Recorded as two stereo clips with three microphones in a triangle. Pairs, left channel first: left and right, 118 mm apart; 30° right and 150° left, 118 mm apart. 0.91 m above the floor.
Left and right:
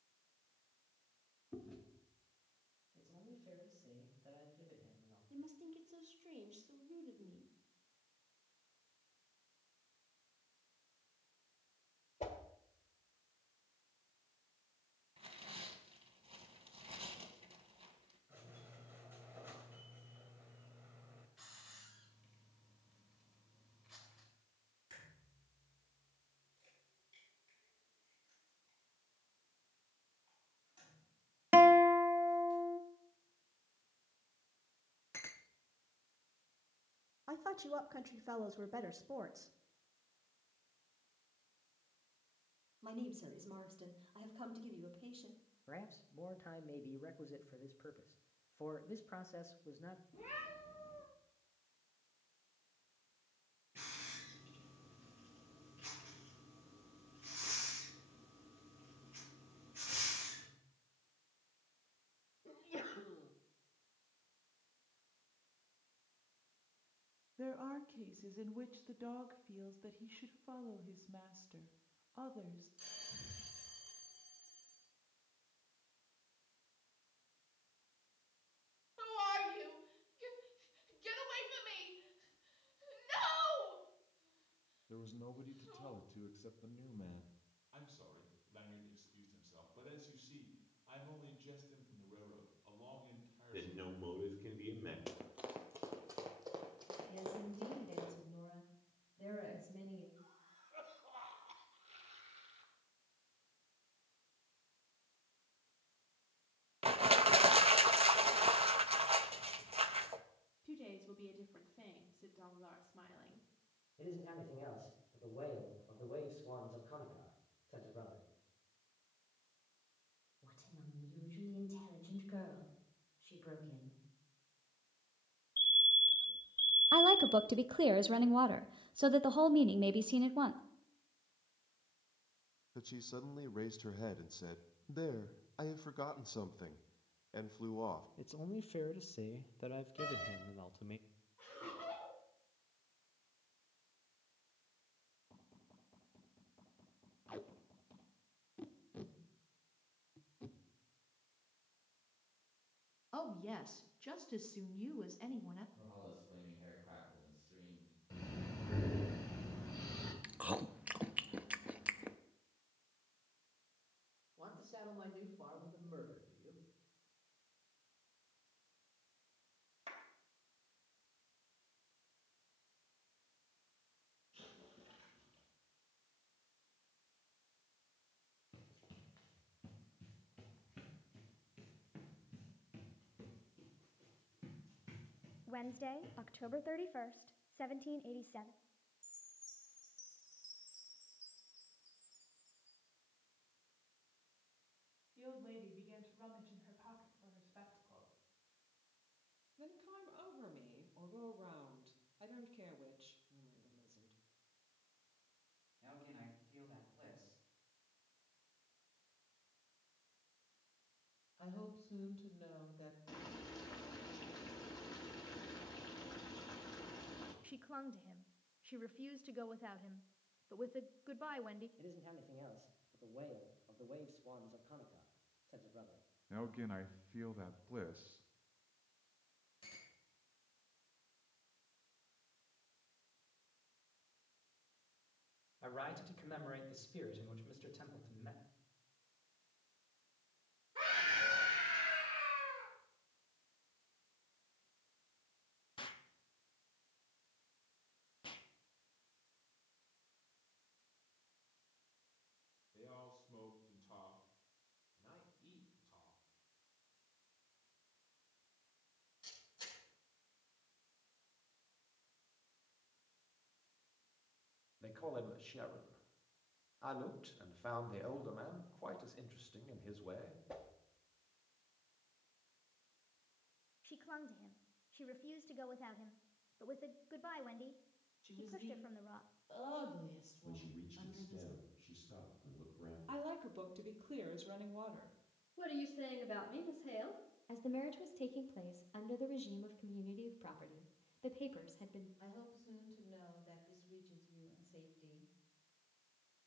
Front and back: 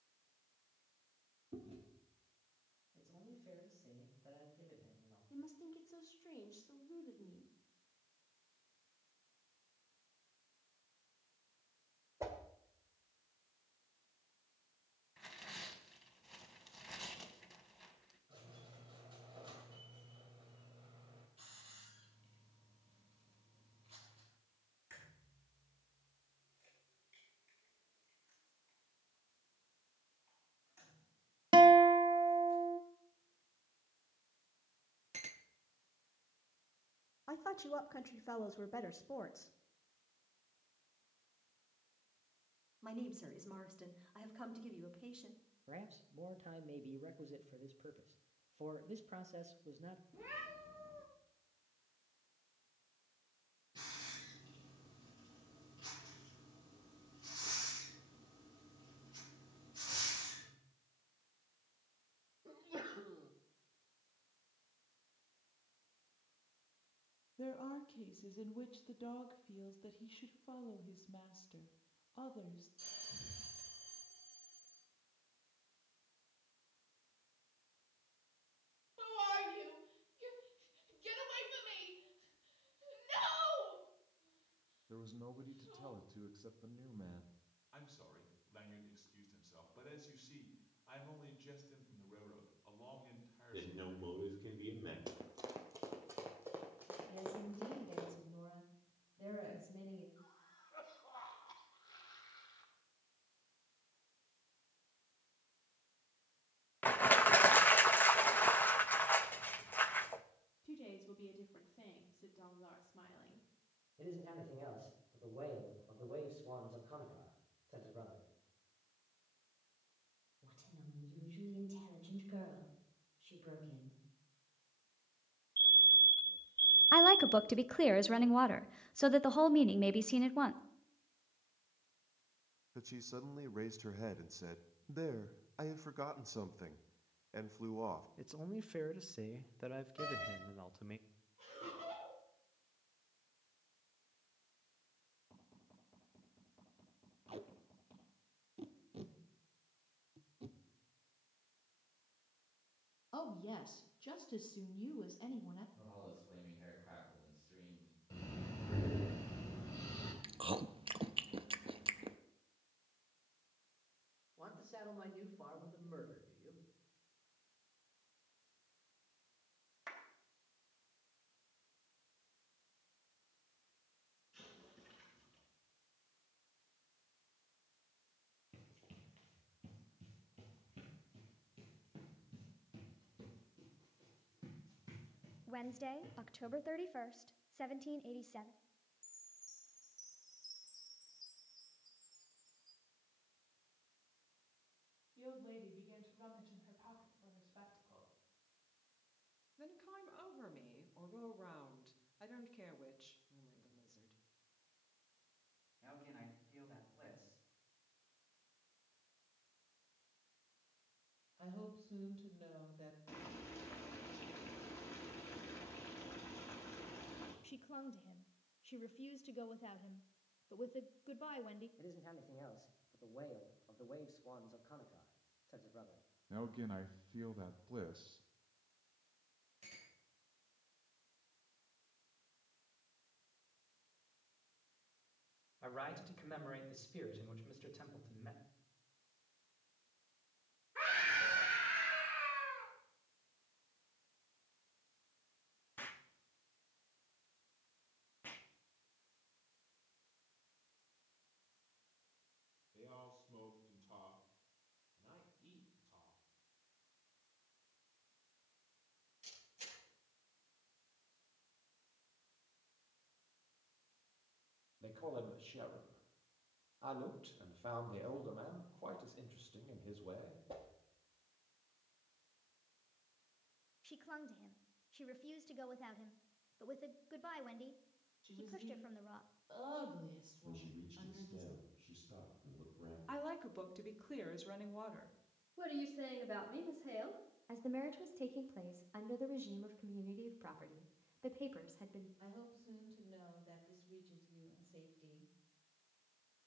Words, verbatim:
It's only fair to say that I'd give it him, you know. You must think it so strange, so rude of me. I thought you upcountry fellows were better sports. My name, sir, is Marston. I have come to give you a patient. Perhaps more time may be requisite for this purpose, for this process was not... There are cases in which the dog feels that he should follow his master. Others... Who are you? Get, get away from me! No! There was nobody to tell it to except the new man. I'm sorry, Lanyard excused himself, but as you see, I am only just in from the railroad, a long and tiresome... Then no motive can be met. Yes, indeed, answered Nora. There are as many... Two days will be a different thing, said Danglars, smiling. It isn't anything else but the wail of the wave swans of Hanukkah, said his brother. What an unusually intelligent girl, she broke in. I like a book to be clear as running water, so that the whole meaning may be seen at once. But she suddenly raised her head and said, "There, I have forgotten something," and flew off. It's only fair to say that I've given him an ultimatum. Oh, yes, just as soon you as anyone else. Mahala's flaming hair crackled and streamed. Want to saddle my new farm with a murder, do you? Wednesday, October thirty-first, seventeen eighty-seven. The old lady began to rummage in her pocket for her spectacles. Then climb over me, or go around. I don't care which, murmured the lizard. Now again I feel that bliss. I hope soon to know that... She clung to him. She refused to go without him. But with a goodbye, Wendy... It isn't anything else but the wail of the wave swans of Hanukkah, said his brother. Now again I feel that bliss. I write to commemorate the spirit in which Mister Templeton met. They all smoked and talked, and I eat and talk. They call him Sharon. I looked and found the older man quite as interesting in his way. She clung to him. She refused to go without him. But with a goodbye, Wendy, she he pushed her from the rock. Ugliest when she reached its stem, she stopped and looked round. I like a book to be clear as running water. What are you saying about me, Miss Hale? As the marriage was taking place under the regime of community of property, the papers had been... I hope soon to know that this reaches you in safety.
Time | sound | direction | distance
1.5 | chewing | straight behind | 2.5 m
2.9 | a man speaking | 145° right | 6.5 m
5.3 | a woman speaking | 95° right | 1.9 m
12.2 | a whoosh | 85° left | 1.6 m
15.2 | tearing paper | 120° right | 1.5 m
18.3 | a squeak | 160° right | 2.5 m
21.4 | a hiss | straight behind | 3.5 m
24.9 | a crack | 140° right | 10 m
31.5 | a guitar | 160° right | 0.7 m
35.1 | a clink | 155° left | 0.5 m
37.3 | a woman speaking | 65° right | 0.8 m
42.8 | a woman speaking | 130° right | 1.7 m
45.7 | a man speaking | 155° left | 1.0 m
50.1 | a cat meowing | 80° left | 3 m
53.8 | a hiss | 160° right | 9 m
62.5 | a sneeze | 100° left | 1.5 m
67.4 | a woman speaking | 20° right | 1.3 m
72.8 | a bell | 170° right | 7 m
79.0 | a shout | straight behind | 3.5 m
84.9 | a man speaking | 100° left | 0.9 m
87.7 | a man speaking | 125° right | 3.5 m
93.5 | a man speaking | 160° right | 2.5 m
95.1 | running footsteps | straight behind | 1.1 m
97.1 | a woman speaking | 105° left | 5.5 m
100.2 | a cough | 85° right | 1.7 m
106.8 | crushing | 105° right | 0.6 m
110.6 | a woman speaking | 20° left | 1.8 m
114.0 | a man speaking | 110° left | 4.5 m
120.4 | a woman speaking | 155° left | 5 m
125.6 | a fire alarm | 35° left | 2.5 m
126.9 | a woman speaking | 115° right | 0.5 m
132.8 | a man speaking | 105° left | 0.6 m
138.2 | a man speaking | 65° left | 0.6 m
140.0 | a door slam | 85° left | 3.5 m
141.4 | laughter | 165° left | 6.5 m
145.3 | tapping | 40° left | 4.5 m
147.3 | tape being pulled | 165° left | 0.7 m
153.1 | a woman speaking | 10° left | 1.2 m
155.8 | a man speaking | 130° right | 6.5 m
158.1 | breathing | 30° left | 3 m
160.2 | chewing | 165° right | 0.5 m
164.4 | a man speaking | 135° right | 3.5 m
169.9 | a clap | 125° right | 3.5 m
174.3 | an explosion | 125° right | 8.5 m
178.5 | running footsteps | 135° left | 3.5 m
185.5 | a woman speaking | 50° left | 0.5 m
189.0 | a chime | 95° left | 2.5 m
195.2 | a woman speaking | 165° right | 6 m
199.6 | a woman speaking | 120° right | 1.8 m
205.8 | a man speaking | 135° right | 6 m
211.4 | a woman speaking | 120° left | 3 m
213.1 | boiling | 35° left | 2.5 m
217.4 | a woman speaking | 10° right | 0.8 m
221.8 | a man speaking | 90° right | 1.5 m
226.3 | a man speaking | 165° right | 0.6 m
229.6 | a clink | 135° left | 3 m
235.6 | a man speaking | 50° left | 3 m
240.8 | a scream | 135° right | 9.5 m
245.8 | an explosion | 45° left | 0.8 m
252.7 | a man speaking | 135° left | 5 m
259.2 | a camera shutter | 140° left | 6.5 m
264.8 | a man speaking | 175° left | 2 m
270.5 | a whoosh | 175° right | 1.7 m
273.8 | a woman speaking | 55° left | 0.8 m
278.2 | a woman speaking | 100° left | 3.5 m
280.4 | a man speaking | 115° left | 6.5 m
283.1 | a woman speaking | 120° right | 1.9 m
285.6 | a woman speaking | 85° left | 2.5 m
287.5 | a woman speaking | 85° left | 1.7 m
292.2 | a woman speaking | 115° left | 4 m